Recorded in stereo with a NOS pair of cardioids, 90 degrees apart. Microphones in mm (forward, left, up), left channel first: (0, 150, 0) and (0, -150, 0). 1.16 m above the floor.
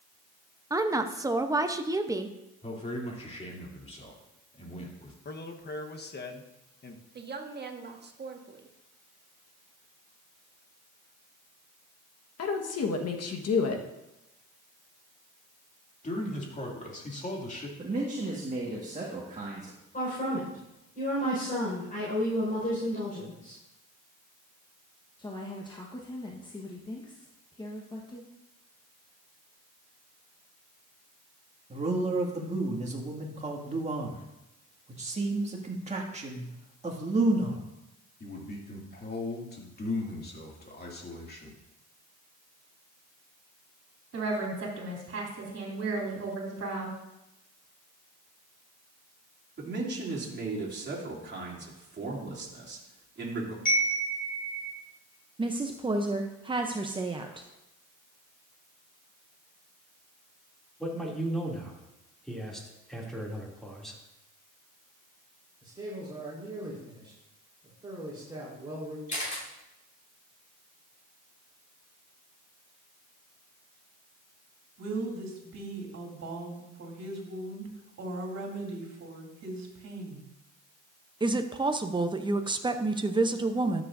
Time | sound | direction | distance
0.7 | a woman speaking | 10° right | 0.8 m
2.6 | a man speaking | 20° left | 3 m
5.2 | a man speaking | 35° left | 1.2 m
7.2 | a woman speaking | 35° right | 1.5 m
12.4 | a woman speaking | 55° left | 1.5 m
16.0 | a man speaking | 25° left | 2.5 m
17.8 | a man speaking | 25° right | 1.7 m
19.9 | a woman speaking | 30° left | 5.5 m
25.2 | a woman speaking | 15° left | 1.3 m
31.7 | a man speaking | 20° right | 2 m
38.2 | a man speaking | 35° left | 2.5 m
44.1 | a woman speaking | 50° right | 3.5 m
49.6 | a man speaking | 35° right | 3 m
53.6 | a chime | 30° left | 4.5 m
55.4 | a woman speaking | 15° right | 0.7 m
60.8 | a man speaking | straight ahead | 3 m
65.6 | a man speaking | 15° right | 4 m
69.1 | a camera shutter | 25° left | 3.5 m
74.8 | a woman speaking | 65° right | 2.5 m
81.2 | a woman speaking | 15° right | 0.8 m